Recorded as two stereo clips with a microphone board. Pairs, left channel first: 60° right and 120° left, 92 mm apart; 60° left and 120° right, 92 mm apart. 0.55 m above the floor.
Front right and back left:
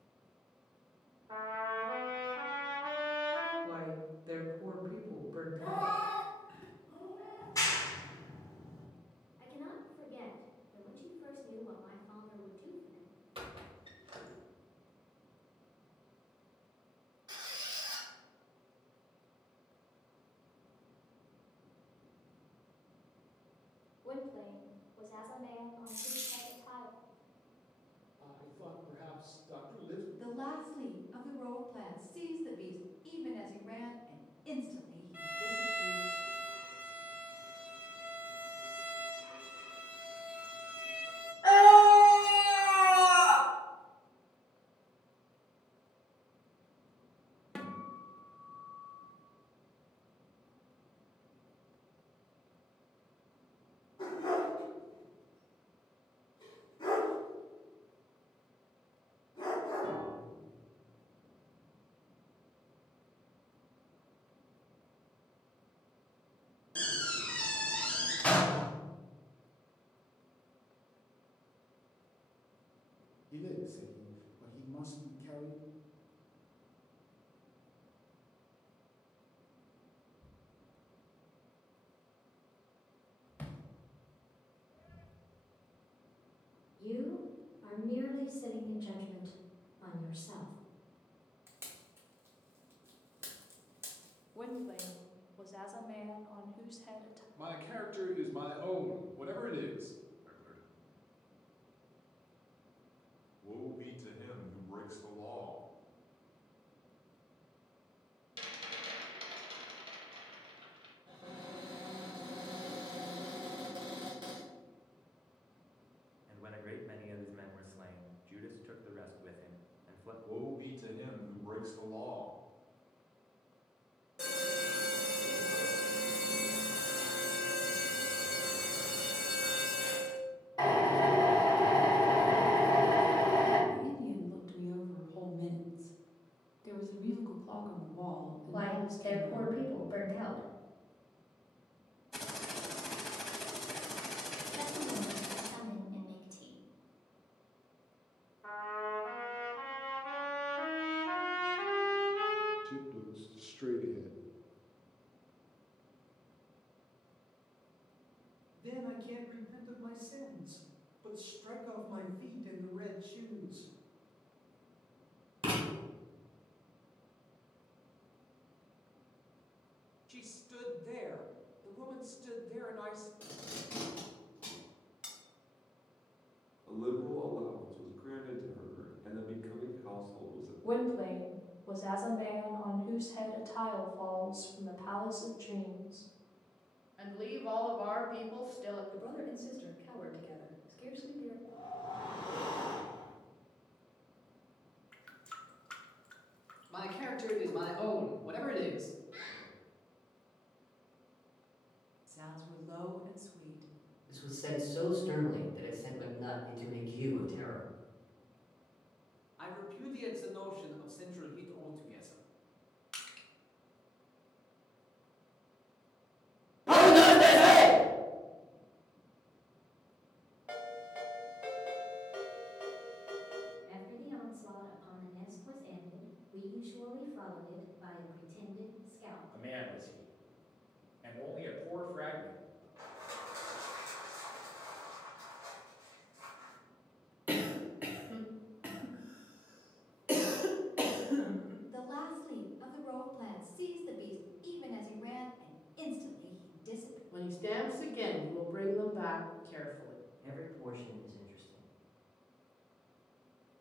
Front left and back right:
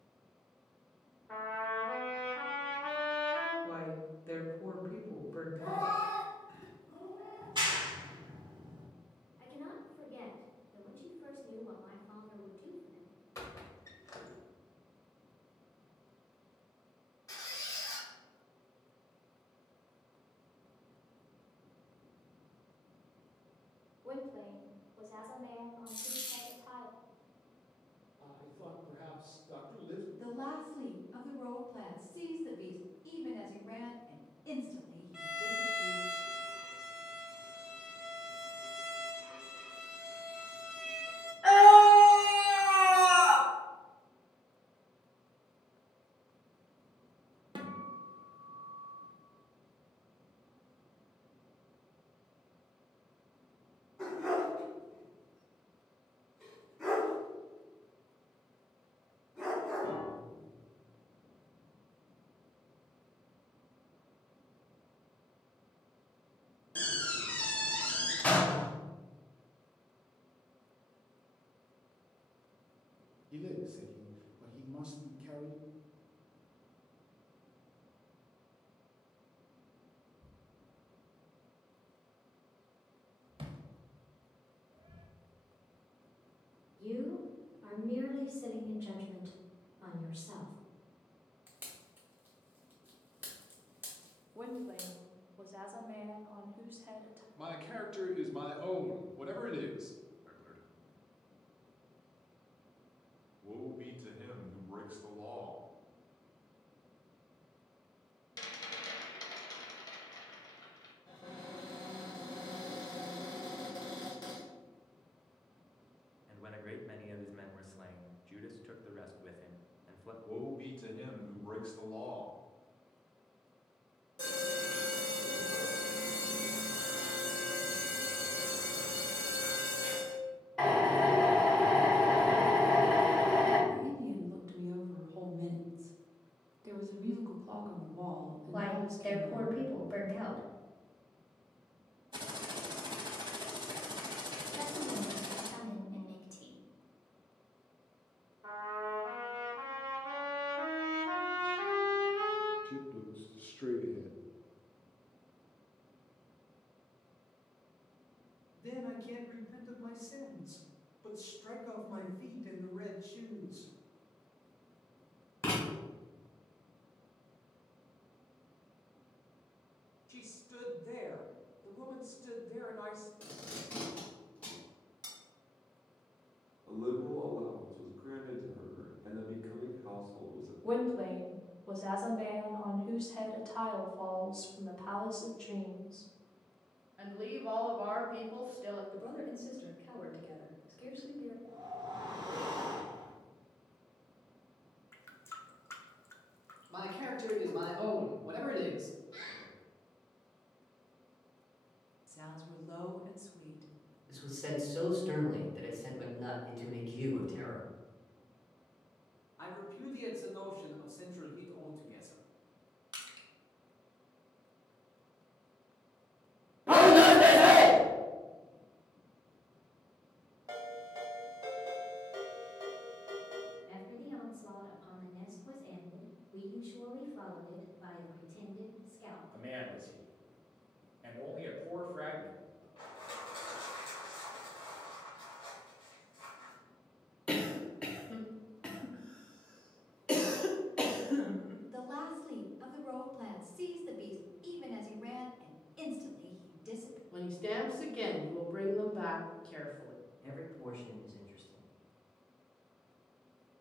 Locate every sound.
1.3 s a trumpet: 135° left, 1.4 m
3.6 s a woman speaking: 115° left, 1.2 m
5.6 s a cat meowing: 10° left, 1.1 m
7.4 s a clap: 105° right, 1.0 m
9.4 s a woman speaking: straight ahead, 1.5 m
13.3 s a squeak: 115° left, 0.9 m
17.3 s a squeak: 95° left, 0.9 m
24.0 s a woman speaking: 55° right, 1.3 m
25.9 s a dropped coin: 65° left, 0.8 m
28.2 s a man speaking: 85° left, 1.9 m
30.1 s a woman speaking: 20° left, 0.9 m
35.1 s a violin: 170° left, 0.5 m
41.4 s a scream: 40° right, 2 m
47.5 s a guitar: 145° right, 0.6 m
54.0 s a dog barking: 25° right, 1.6 m
59.8 s a piano: 80° left, 1.8 m
66.8 s a door slam: straight ahead, 0.5 m
73.3 s a man speaking: 50° right, 0.8 m
80.2 s a thud: 130° right, 0.6 m
86.8 s a woman speaking: 60° right, 1.3 m
91.5 s a pop: 175° left, 1.0 m
94.3 s a woman speaking: 145° right, 0.6 m
97.4 s a man speaking: 160° left, 0.7 m
103.4 s a man speaking: 65° right, 0.9 m
108.4 s a rattle: 105° left, 0.9 m
111.1 s a cupboard door: 95° left, 1.6 m
116.3 s a man speaking: 145° left, 0.6 m
120.2 s a man speaking: 130° left, 1.6 m
124.2 s an alarm: 35° left, 2.0 m
130.6 s a drill: 20° right, 1.8 m
133.7 s a woman speaking: 80° right, 0.9 m
138.5 s a woman speaking: 25° right, 2 m
142.1 s typing on a keyboard: 150° right, 0.8 m
144.5 s a woman speaking: 100° left, 1.2 m
148.4 s a trumpet: 135° right, 1.3 m
152.7 s a man speaking: 40° left, 0.6 m
158.6 s a man speaking: 110° left, 1.4 m
165.4 s writing: 115° left, 1.8 m
170.1 s a woman speaking: 30° left, 0.9 m
173.2 s tape being pulled: straight ahead, 1.6 m
175.0 s cutlery clinking: 160° right, 0.6 m
176.7 s a man speaking: 150° right, 1.1 m
180.6 s a woman speaking: 15° right, 1.3 m
187.0 s a woman speaking: 160° right, 1.0 m
188.9 s a woman speaking: straight ahead, 1.3 m
191.4 s a whoosh: 80° right, 1.0 m
194.9 s a running tap: 15° left, 0.5 m
196.7 s a man speaking: 140° right, 1.1 m
199.1 s a bird: 55° left, 1.6 m
202.1 s a woman speaking: 90° left, 0.7 m
204.1 s a man speaking: 30° right, 1.8 m
209.4 s a man speaking: 20° left, 1.1 m
212.9 s crushing: 145° right, 0.8 m
216.7 s a shout: 150° right, 0.7 m
220.5 s a ringtone: 165° right, 1.4 m
223.7 s a woman speaking: 70° left, 1.4 m
229.3 s a man speaking: 170° right, 1.2 m
232.8 s crushing: 65° left, 1.5 m
237.3 s a cough: 115° left, 0.7 m
241.7 s a woman speaking: 35° right, 1.6 m
247.1 s a woman speaking: 15° right, 1.0 m
250.2 s a man speaking: 95° left, 1.5 m